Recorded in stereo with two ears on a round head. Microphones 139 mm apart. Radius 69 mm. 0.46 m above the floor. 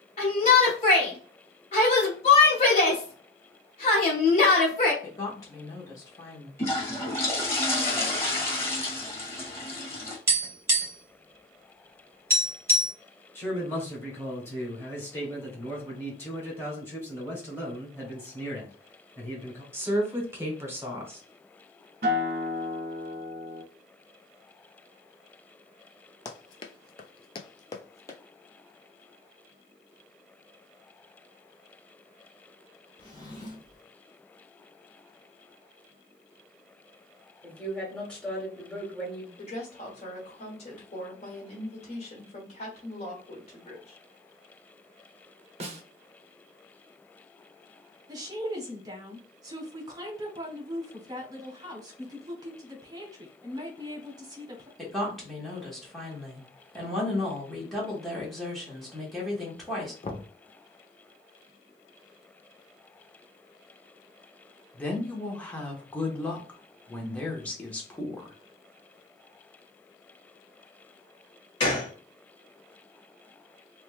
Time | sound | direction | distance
0.2 | a shout | 40° left (ahead or behind) | 1.1 m
5.0 | a woman speaking | 20° left (ahead or behind) | 0.8 m
6.6 | a toilet flushing | 20° left (ahead or behind) | 1.5 m
10.3 | tapping | 15° right (ahead or behind) | 1.1 m
13.3 | a man speaking | 15° left (ahead or behind) | 1.9 m
19.7 | a woman speaking | 15° right (ahead or behind) | 1.0 m
22.0 | a guitar | 65° right (ahead or behind) | 0.9 m
26.2 | running footsteps | 25° left (ahead or behind) | 0.6 m
33.0 | a drawer | 30° left (ahead or behind) | 1.2 m
37.4 | a woman speaking | 5° left (ahead or behind) | 1.5 m
39.4 | a woman speaking | 45° left (ahead or behind) | 1.7 m
45.6 | a snare drum | 40° right (ahead or behind) | 0.5 m
48.1 | a woman speaking | 25° right (ahead or behind) | 1.0 m
54.8 | a woman speaking | centre (ahead or behind) | 1.1 m
60.0 | knocking | 35° left (ahead or behind) | 0.5 m
64.7 | a woman speaking | 10° left (ahead or behind) | 0.7 m
71.6 | a gunshot | 30° left (ahead or behind) | 1.1 m